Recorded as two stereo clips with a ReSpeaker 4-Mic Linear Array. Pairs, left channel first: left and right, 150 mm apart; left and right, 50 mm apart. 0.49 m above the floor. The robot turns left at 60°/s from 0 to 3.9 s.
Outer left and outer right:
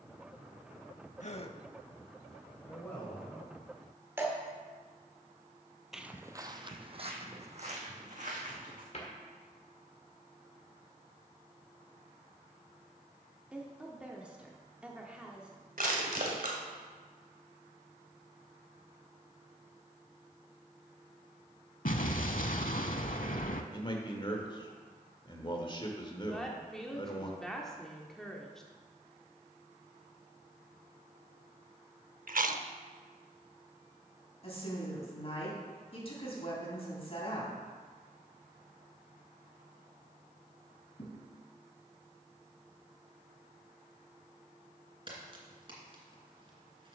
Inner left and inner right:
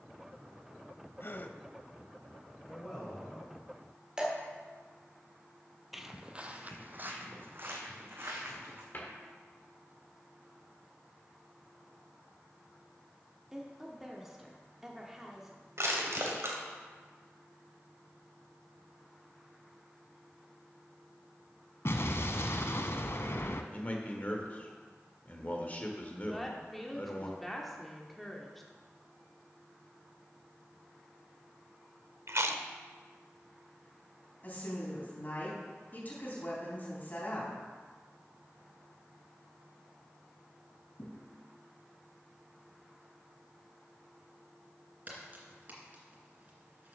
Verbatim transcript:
If a barrister ever has... He might be nervous, and while the ship is new, but Felix I don't was want... vastly encouraged. As soon as it was night, he took his weapons and set out.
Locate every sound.
1.2 s a gasp: 55° left (ahead or behind), 0.6 m; by 1.6 s 30° left (ahead or behind), 0.6 m
2.6 s a man speaking: 30° left, 1.9 m; by 3.5 s 25° right, 1.9 m
4.2 s dripping: 15° right (ahead or behind), 1.7 m
5.9 s footsteps: centre (ahead or behind), 0.7 m; by 8.8 s 55° right (ahead or behind), 2.5 m
8.9 s a cupboard door: 45° left (ahead or behind), 1.6 m
13.5 s a woman speaking: 5° right (ahead or behind), 1.0 m
15.8 s crushing: 70° right (ahead or behind), 1.9 m
21.9 s an explosion: 65° left (ahead or behind), 0.7 m
23.7 s a man speaking: 30° left (ahead or behind), 1.5 m
26.3 s a woman speaking: 5° left (ahead or behind), 1.1 m
32.3 s chewing: 65° right (ahead or behind), 0.6 m
34.4 s a woman speaking: 40° left (ahead or behind), 3.5 m
41.0 s a thud: 45° left (ahead or behind), 4.5 m
45.1 s a crack: 35° right (ahead or behind), 2.5 m